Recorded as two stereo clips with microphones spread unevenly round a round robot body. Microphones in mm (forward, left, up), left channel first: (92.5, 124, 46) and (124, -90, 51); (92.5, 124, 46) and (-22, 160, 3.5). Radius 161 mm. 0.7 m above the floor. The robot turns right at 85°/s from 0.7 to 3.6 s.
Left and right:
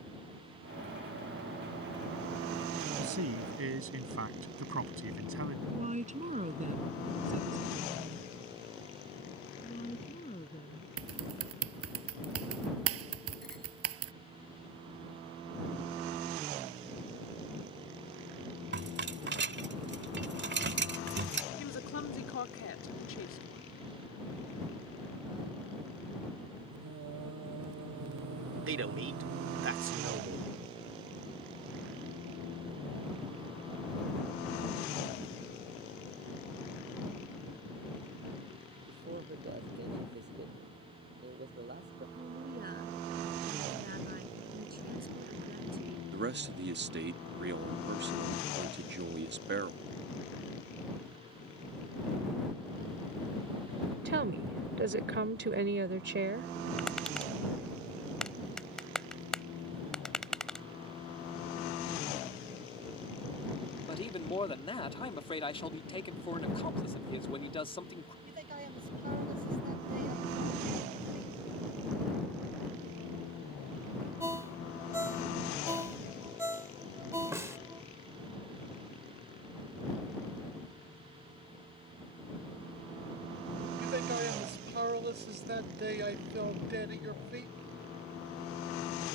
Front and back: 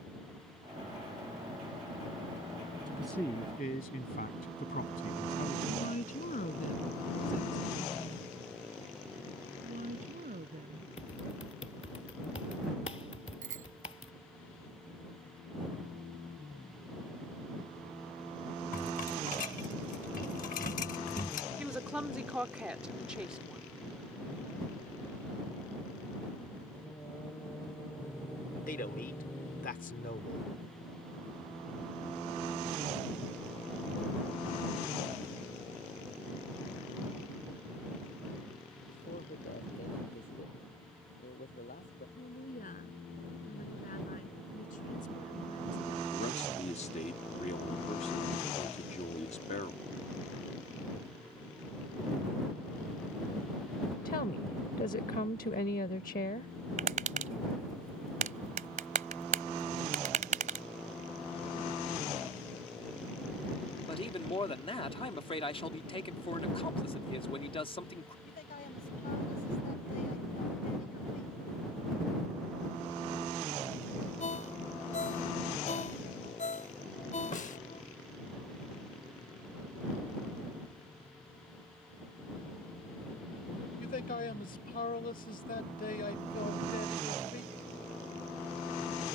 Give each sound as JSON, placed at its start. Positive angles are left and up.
{"t": 2.9, "sound": "a man speaking", "azimuth_deg": -130}
{"t": 5.7, "sound": "a woman speaking", "azimuth_deg": -25}
{"t": 9.6, "sound": "a woman speaking", "azimuth_deg": 170}
{"t": 11.0, "sound": "typing on a keyboard", "azimuth_deg": -80}
{"t": 13.4, "sound": "a bicycle bell", "azimuth_deg": -175}
{"t": 18.7, "sound": "a rattle", "azimuth_deg": -45}
{"t": 21.6, "sound": "a woman speaking", "azimuth_deg": 85}
{"t": 26.7, "sound": "singing", "azimuth_deg": -100}
{"t": 28.7, "sound": "a man speaking", "azimuth_deg": -60}
{"t": 38.9, "sound": "a man speaking", "azimuth_deg": -45}
{"t": 42.2, "sound": "a woman speaking", "azimuth_deg": -35}
{"t": 46.1, "sound": "a man speaking", "azimuth_deg": -65}
{"t": 54.0, "sound": "a woman speaking", "azimuth_deg": -45}
{"t": 56.8, "sound": "tapping", "azimuth_deg": -175}
{"t": 63.9, "sound": "a man speaking", "azimuth_deg": 35}
{"t": 68.2, "sound": "a man speaking", "azimuth_deg": -30}
{"t": 74.2, "sound": "a ringtone", "azimuth_deg": -5}
{"t": 77.3, "sound": "a snare drum", "azimuth_deg": -5}
{"t": 83.8, "sound": "a man speaking", "azimuth_deg": -45}